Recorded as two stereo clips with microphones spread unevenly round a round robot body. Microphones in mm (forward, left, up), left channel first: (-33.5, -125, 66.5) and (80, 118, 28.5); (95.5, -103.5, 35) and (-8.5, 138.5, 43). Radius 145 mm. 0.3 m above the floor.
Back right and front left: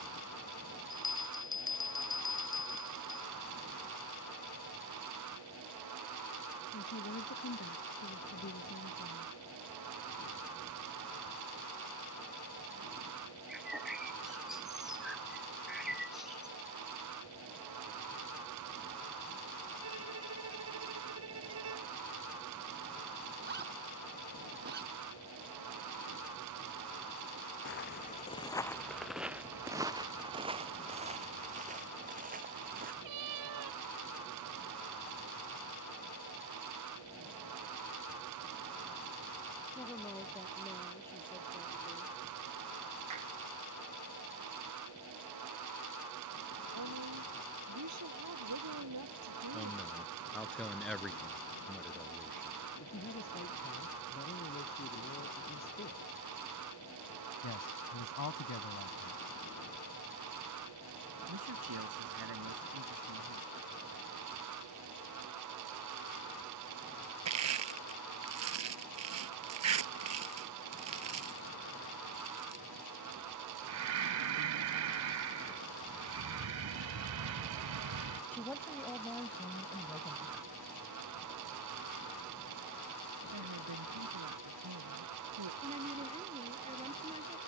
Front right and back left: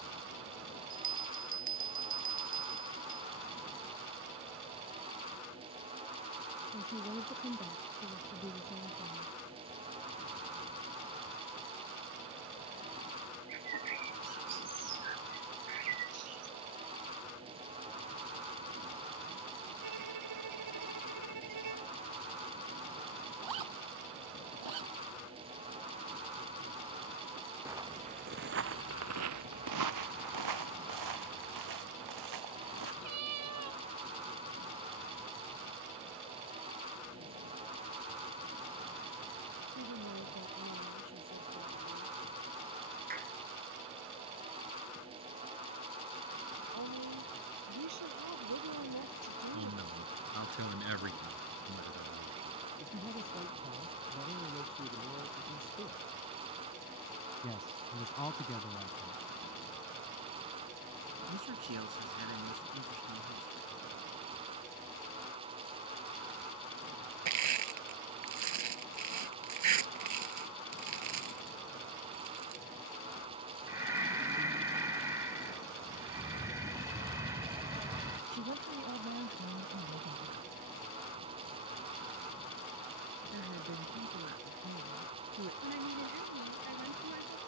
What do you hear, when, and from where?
0.9 s a bell: 165° left
6.7 s a woman speaking: 165° right
13.5 s a bird: 155° left
19.8 s a violin: 105° left
23.4 s a zipper: 120° left
27.6 s footsteps: 165° right; by 32.9 s 125° left
33.0 s a cat meowing: 85° left
39.8 s a woman speaking: 160° left
43.1 s a clap: 55° left
46.7 s a woman speaking: 95° left
49.5 s a man speaking: 155° left
52.8 s a man speaking: 175° right
57.4 s a man speaking: 145° right
61.3 s a man speaking: 90° left
67.2 s crushing: 100° left
73.7 s breathing: 35° left
78.3 s a woman speaking: 155° left
83.3 s a woman speaking: 75° left
85.6 s a woman speaking: 135° left